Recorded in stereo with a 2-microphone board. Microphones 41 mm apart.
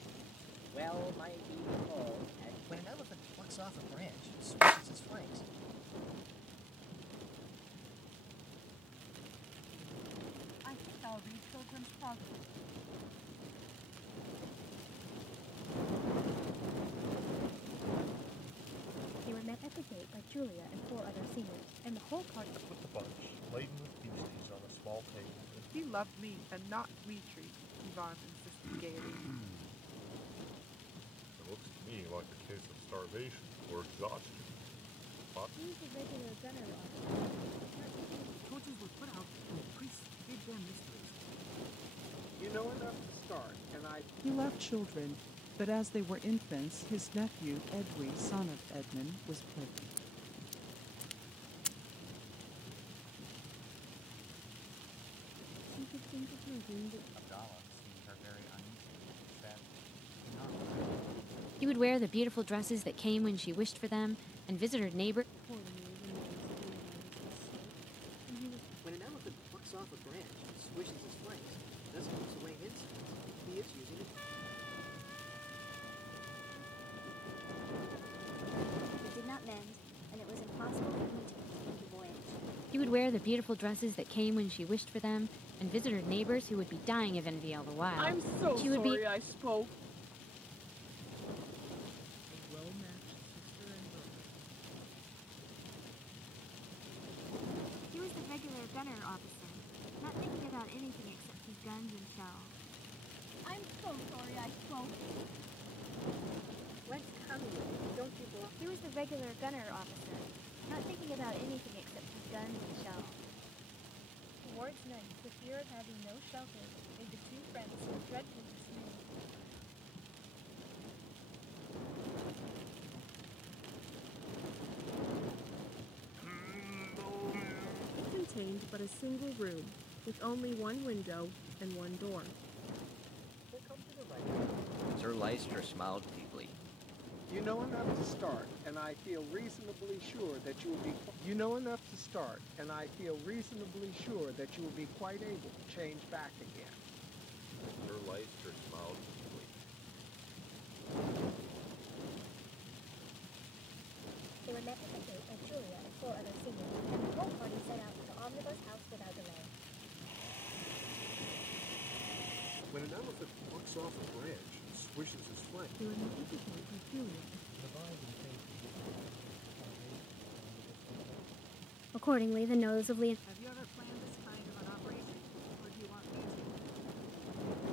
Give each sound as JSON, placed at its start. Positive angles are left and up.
{"t": 0.7, "sound": "a man speaking", "side_deg": 55}
{"t": 2.7, "sound": "a man speaking", "side_deg": 0}
{"t": 4.6, "sound": "a clap", "side_deg": -40}
{"t": 10.6, "sound": "a woman speaking", "side_deg": 70}
{"t": 19.3, "sound": "a woman speaking", "side_deg": 55}
{"t": 22.6, "sound": "a man speaking", "side_deg": 60}
{"t": 25.7, "sound": "a woman speaking", "side_deg": -40}
{"t": 28.6, "sound": "throat clearing", "side_deg": 45}
{"t": 31.4, "sound": "a man speaking", "side_deg": -30}
{"t": 35.6, "sound": "a woman speaking", "side_deg": 25}
{"t": 38.3, "sound": "a man speaking", "side_deg": 65}
{"t": 42.4, "sound": "a woman speaking", "side_deg": 45}
{"t": 44.2, "sound": "a woman speaking", "side_deg": -10}
{"t": 49.8, "sound": "a crack", "side_deg": 20}
{"t": 55.7, "sound": "a woman speaking", "side_deg": 75}
{"t": 57.1, "sound": "a man speaking", "side_deg": 70}
{"t": 61.6, "sound": "a woman speaking", "side_deg": 5}
{"t": 65.3, "sound": "a woman speaking", "side_deg": 65}
{"t": 68.8, "sound": "a man speaking", "side_deg": -30}
{"t": 74.1, "sound": "a trumpet", "side_deg": 35}
{"t": 79.0, "sound": "a woman speaking", "side_deg": 70}
{"t": 82.7, "sound": "a woman speaking", "side_deg": 30}
{"t": 88.0, "sound": "a woman speaking", "side_deg": -50}
{"t": 92.3, "sound": "a woman speaking", "side_deg": -35}
{"t": 97.9, "sound": "a woman speaking", "side_deg": 50}
{"t": 103.4, "sound": "a woman speaking", "side_deg": 35}
{"t": 106.9, "sound": "a woman speaking", "side_deg": -45}
{"t": 108.6, "sound": "a woman speaking", "side_deg": -30}
{"t": 114.5, "sound": "a woman speaking", "side_deg": -50}
{"t": 119.3, "sound": "whispering", "side_deg": -55}
{"t": 126.2, "sound": "singing", "side_deg": -15}
{"t": 128.0, "sound": "a woman speaking", "side_deg": 85}
{"t": 133.5, "sound": "a man speaking", "side_deg": -70}
{"t": 135.0, "sound": "a man speaking", "side_deg": 15}
{"t": 137.3, "sound": "a woman speaking", "side_deg": 15}
{"t": 141.2, "sound": "a woman speaking", "side_deg": -25}
{"t": 147.8, "sound": "a man speaking", "side_deg": 50}
{"t": 154.5, "sound": "a woman speaking", "side_deg": 65}
{"t": 160.1, "sound": "a drill", "side_deg": 65}
{"t": 162.7, "sound": "a man speaking", "side_deg": -65}
{"t": 165.8, "sound": "a woman speaking", "side_deg": 80}
{"t": 167.6, "sound": "a man speaking", "side_deg": 35}
{"t": 171.9, "sound": "a woman speaking", "side_deg": 40}
{"t": 173.3, "sound": "a woman speaking", "side_deg": 85}